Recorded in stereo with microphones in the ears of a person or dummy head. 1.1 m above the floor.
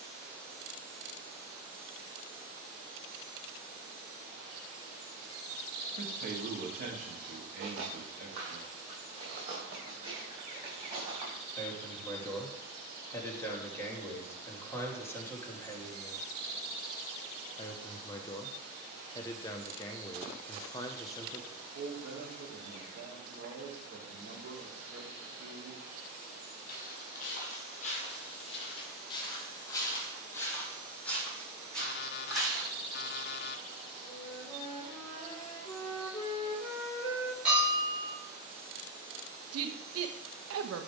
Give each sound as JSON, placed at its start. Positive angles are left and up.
{"t": 6.0, "sound": "a man speaking", "side_deg": -45, "distance_m": 1.5}
{"t": 7.6, "sound": "footsteps", "side_deg": -40, "distance_m": 2.0}
{"t": 11.6, "sound": "a man speaking", "side_deg": 15, "distance_m": 1.6}
{"t": 17.6, "sound": "a man speaking", "side_deg": 20, "distance_m": 0.6}
{"t": 21.5, "sound": "a man speaking", "side_deg": -45, "distance_m": 1.6}
{"t": 26.7, "sound": "footsteps", "side_deg": 55, "distance_m": 2.0}
{"t": 31.8, "sound": "an alarm clock", "side_deg": 55, "distance_m": 0.6}
{"t": 34.1, "sound": "a flute", "side_deg": 30, "distance_m": 3.0}
{"t": 37.5, "sound": "a bell", "side_deg": -5, "distance_m": 4.5}
{"t": 39.5, "sound": "a woman speaking", "side_deg": -75, "distance_m": 0.8}